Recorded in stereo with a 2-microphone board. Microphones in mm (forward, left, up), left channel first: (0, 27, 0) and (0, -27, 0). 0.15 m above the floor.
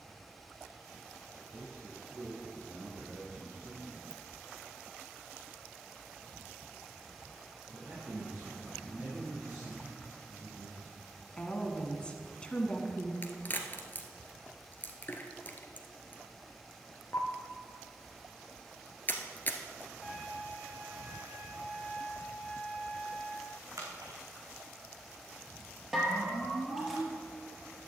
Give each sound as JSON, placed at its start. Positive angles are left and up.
{"t": 1.3, "sound": "a man speaking", "side_deg": -40, "distance_m": 4.0}
{"t": 4.1, "sound": "a ringtone", "side_deg": 10, "distance_m": 0.7}
{"t": 7.7, "sound": "a man speaking", "side_deg": -40, "distance_m": 4.0}
{"t": 11.4, "sound": "a woman speaking", "side_deg": 20, "distance_m": 1.4}
{"t": 13.2, "sound": "a crack", "side_deg": 40, "distance_m": 1.4}
{"t": 20.0, "sound": "a trumpet", "side_deg": 0, "distance_m": 4.0}
{"t": 23.7, "sound": "a splash", "side_deg": -80, "distance_m": 2.5}
{"t": 25.9, "sound": "a bell", "side_deg": -10, "distance_m": 4.0}